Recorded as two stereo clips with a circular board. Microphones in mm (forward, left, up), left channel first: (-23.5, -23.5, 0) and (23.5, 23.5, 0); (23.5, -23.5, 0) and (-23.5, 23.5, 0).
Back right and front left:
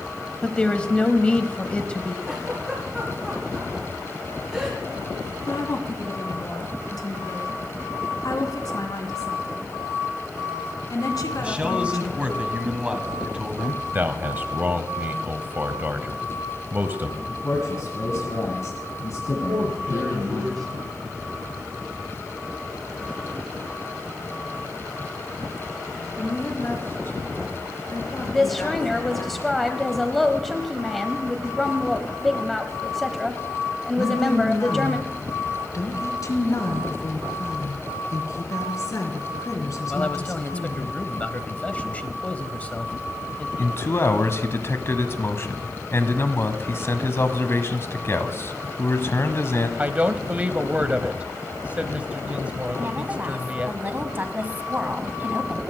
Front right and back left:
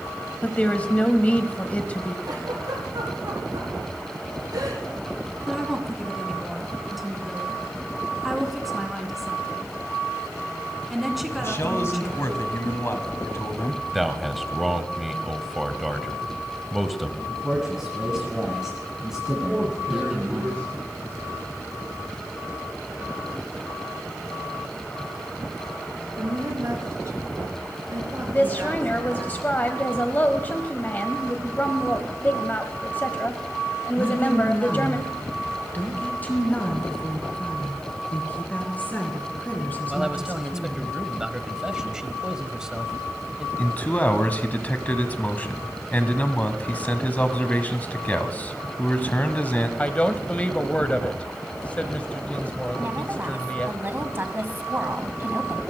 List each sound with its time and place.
0.4 s a woman speaking: 80° right, 1.1 m
2.2 s a giggle: 125° left, 9 m
5.5 s a woman speaking: 135° right, 2.5 m
11.4 s a man speaking: 20° right, 1.8 m
13.9 s a man speaking: 50° left, 1.3 m
17.3 s a man speaking: 145° right, 2 m
19.5 s a man speaking: 45° left, 7.5 m
26.2 s a woman speaking: 175° left, 4 m
28.3 s a woman speaking: 50° right, 1.2 m
34.0 s a woman speaking: 105° right, 3 m
39.9 s a man speaking: 160° right, 0.9 m
43.6 s a man speaking: 100° right, 1.3 m
49.8 s a woman speaking: straight ahead, 1.0 m
52.8 s a woman speaking: 95° left, 1.7 m